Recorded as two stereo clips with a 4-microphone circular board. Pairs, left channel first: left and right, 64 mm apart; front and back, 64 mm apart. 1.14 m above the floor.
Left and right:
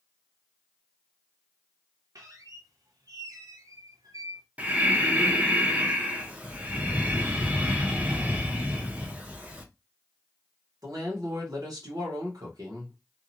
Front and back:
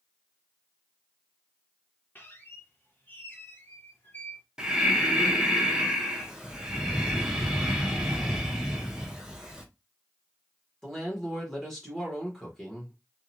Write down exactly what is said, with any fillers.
The landlord let us do our own cooking.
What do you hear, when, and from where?
2.1 s a squeak: 60° right, 0.8 m
4.6 s breathing: 115° right, 0.6 m
10.8 s a woman speaking: 85° right, 1.4 m